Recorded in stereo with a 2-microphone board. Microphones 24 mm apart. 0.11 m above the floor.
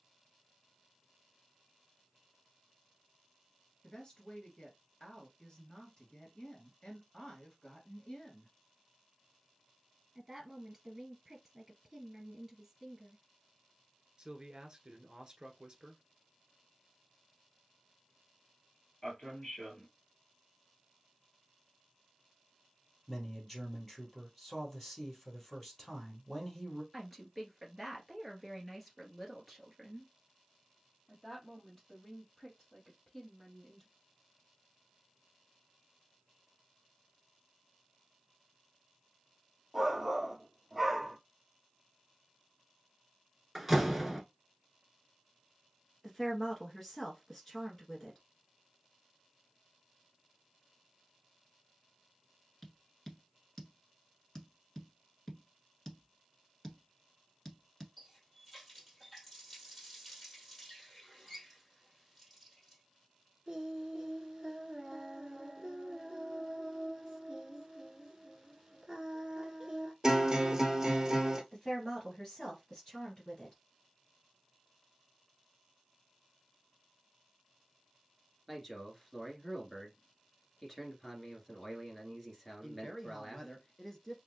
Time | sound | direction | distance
3.8 | a woman speaking | 30° left (ahead or behind) | 1.9 m
10.2 | a woman speaking | 20° right (ahead or behind) | 2 m
14.2 | a man speaking | 30° right (ahead or behind) | 1.3 m
19.0 | a man speaking | 30° left (ahead or behind) | 2 m
23.1 | a man speaking | 15° left (ahead or behind) | 3 m
26.9 | a woman speaking | 5° left (ahead or behind) | 1.5 m
31.1 | a woman speaking | 15° left (ahead or behind) | 2.5 m
39.7 | a shout | centre (ahead or behind) | 2.5 m
43.5 | a door slam | 5° right (ahead or behind) | 1.0 m
46.0 | a woman speaking | 10° left (ahead or behind) | 1.2 m
52.6 | tapping | 20° left (ahead or behind) | 1.2 m
58.0 | a running tap | 10° left (ahead or behind) | 2.5 m
63.5 | singing | 20° right (ahead or behind) | 1.1 m
70.0 | a guitar | 30° right (ahead or behind) | 1.1 m
71.5 | a woman speaking | 25° left (ahead or behind) | 2 m
78.5 | a man speaking | 10° left (ahead or behind) | 1.7 m
82.6 | a man speaking | 20° left (ahead or behind) | 1.1 m